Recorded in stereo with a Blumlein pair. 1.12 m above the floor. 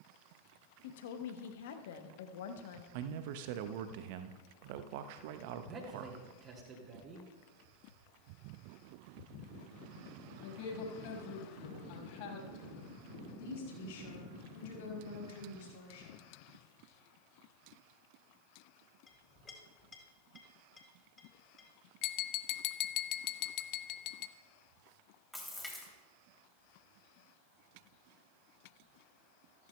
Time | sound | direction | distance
0.8 | a woman speaking | 55° left | 1.0 m
2.9 | a man speaking | 50° right | 0.8 m
5.7 | a man speaking | 30° right | 2.5 m
10.4 | a woman speaking | 45° left | 5 m
13.4 | a woman speaking | 55° left | 5.5 m
19.1 | a clink | 15° left | 3.5 m
22.0 | tapping | 40° left | 0.5 m
25.3 | a splash | 5° left | 2.5 m